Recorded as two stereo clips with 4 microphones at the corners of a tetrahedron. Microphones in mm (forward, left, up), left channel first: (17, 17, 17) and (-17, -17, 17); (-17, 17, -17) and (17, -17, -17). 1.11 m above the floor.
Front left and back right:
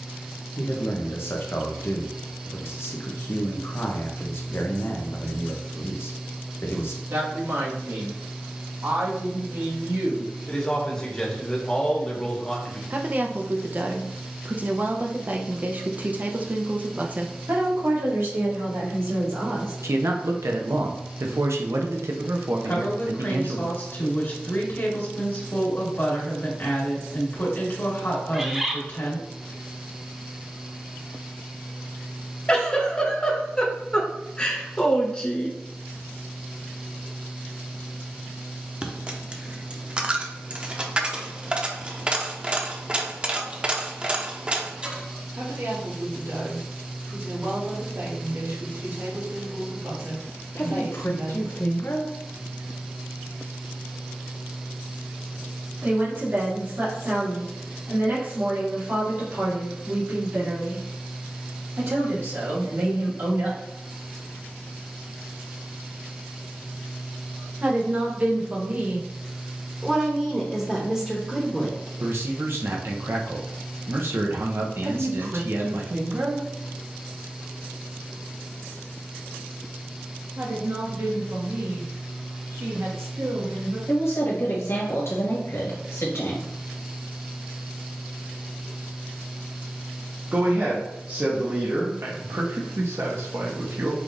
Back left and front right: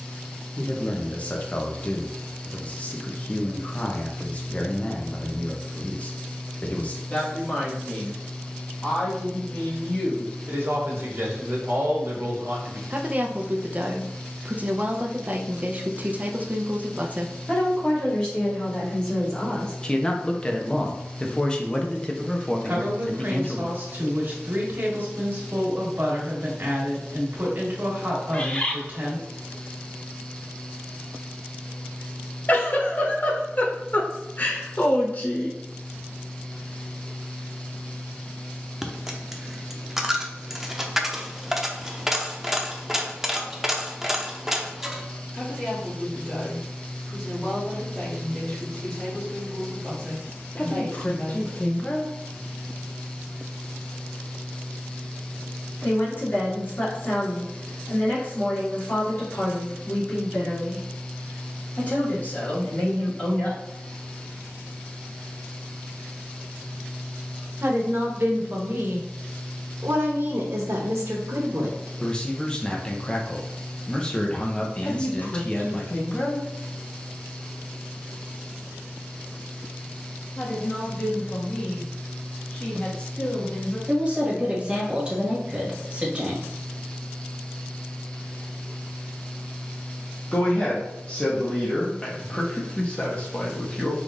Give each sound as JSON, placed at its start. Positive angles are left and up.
{"t": 0.6, "sound": "a man speaking", "azimuth_deg": 75, "distance_m": 0.9}
{"t": 7.1, "sound": "a woman speaking", "azimuth_deg": -155, "distance_m": 1.7}
{"t": 10.5, "sound": "a man speaking", "azimuth_deg": -35, "distance_m": 1.3}
{"t": 12.9, "sound": "a woman speaking", "azimuth_deg": -95, "distance_m": 0.6}
{"t": 17.5, "sound": "a woman speaking", "azimuth_deg": -155, "distance_m": 2.0}
{"t": 19.8, "sound": "a man speaking", "azimuth_deg": -155, "distance_m": 0.8}
{"t": 22.6, "sound": "a woman speaking", "azimuth_deg": 5, "distance_m": 1.7}
{"t": 28.3, "sound": "a bird", "azimuth_deg": 135, "distance_m": 0.7}
{"t": 32.5, "sound": "a giggle", "azimuth_deg": 100, "distance_m": 0.9}
{"t": 38.8, "sound": "a dropped coin", "azimuth_deg": -115, "distance_m": 0.6}
{"t": 45.3, "sound": "a woman speaking", "azimuth_deg": -155, "distance_m": 2.5}
{"t": 50.6, "sound": "a woman speaking", "azimuth_deg": 75, "distance_m": 0.9}
{"t": 55.8, "sound": "a woman speaking", "azimuth_deg": 180, "distance_m": 2.5}
{"t": 61.8, "sound": "a man speaking", "azimuth_deg": -170, "distance_m": 2.5}
{"t": 67.6, "sound": "a woman speaking", "azimuth_deg": -85, "distance_m": 1.1}
{"t": 69.8, "sound": "a woman speaking", "azimuth_deg": -55, "distance_m": 1.0}
{"t": 72.0, "sound": "a man speaking", "azimuth_deg": -160, "distance_m": 0.8}
{"t": 74.8, "sound": "a woman speaking", "azimuth_deg": -175, "distance_m": 1.1}
{"t": 80.4, "sound": "a woman speaking", "azimuth_deg": -165, "distance_m": 1.2}
{"t": 83.9, "sound": "a woman speaking", "azimuth_deg": 20, "distance_m": 1.7}
{"t": 90.3, "sound": "a man speaking", "azimuth_deg": -175, "distance_m": 1.1}
{"t": 92.0, "sound": "a man speaking", "azimuth_deg": -165, "distance_m": 1.4}